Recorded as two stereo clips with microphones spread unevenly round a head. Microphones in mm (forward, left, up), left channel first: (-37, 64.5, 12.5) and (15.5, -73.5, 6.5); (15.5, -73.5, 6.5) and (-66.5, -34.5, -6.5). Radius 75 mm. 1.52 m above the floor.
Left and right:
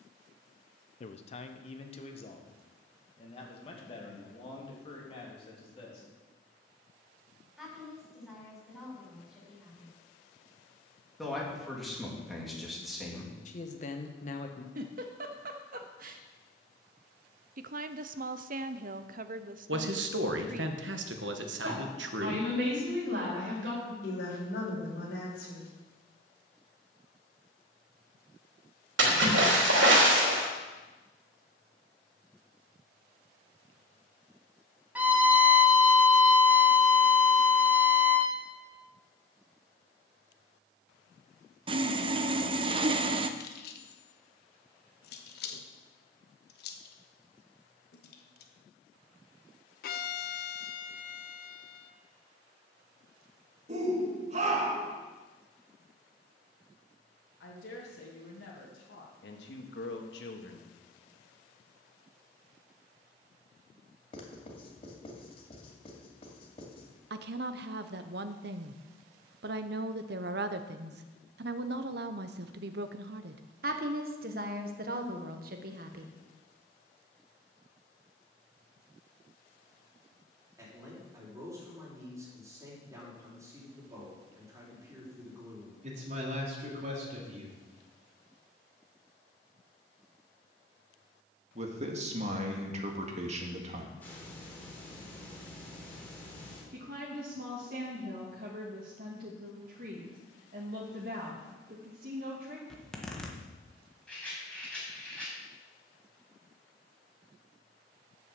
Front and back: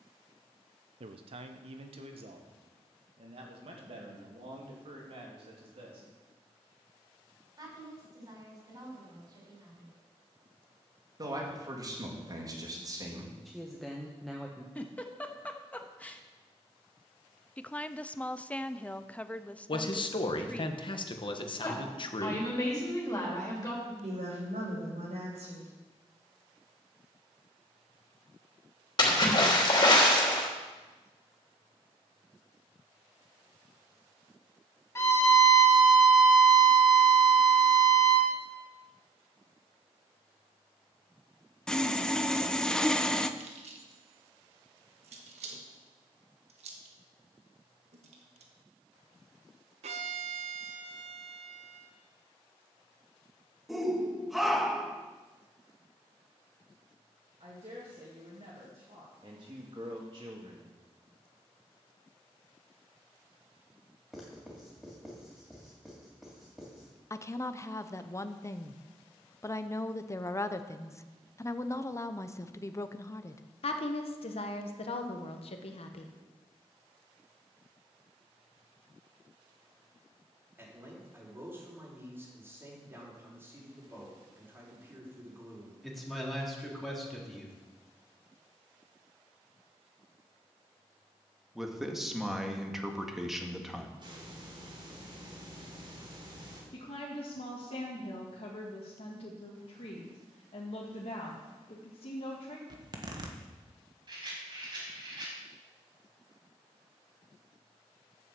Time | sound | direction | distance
1.0 | a man speaking | 160° left | 0.9 m
7.6 | a woman speaking | 160° right | 5.5 m
11.2 | a man speaking | 160° right | 3 m
13.4 | a man speaking | 65° left | 1.4 m
14.8 | a giggle | 90° right | 1.1 m
17.6 | a woman speaking | 105° right | 0.7 m
19.7 | a man speaking | 55° right | 1.3 m
21.6 | a woman speaking | 75° right | 3.5 m
24.0 | a woman speaking | 130° left | 5 m
29.0 | a splash | 60° right | 3 m
35.0 | a violin | 10° left | 0.9 m
41.7 | sawing | 85° right | 0.6 m
43.4 | keys jangling | 125° left | 1.2 m
49.8 | a violin | 140° left | 0.9 m
53.7 | a shout | 115° right | 2 m
57.4 | a woman speaking | 110° left | 2 m
59.2 | a man speaking | 90° left | 1.8 m
64.1 | writing | 60° left | 2.5 m
67.1 | a woman speaking | 85° right | 0.7 m
73.6 | a woman speaking | 35° right | 1.3 m
80.6 | a man speaking | 140° right | 4.5 m
85.8 | a man speaking | 110° right | 3.5 m
91.5 | a man speaking | 115° right | 1.8 m
94.0 | a hiss | 170° right | 3.5 m
96.7 | a woman speaking | 35° right | 1.8 m
102.7 | a zipper | 165° right | 1.6 m
104.1 | a rattle | 165° right | 4.5 m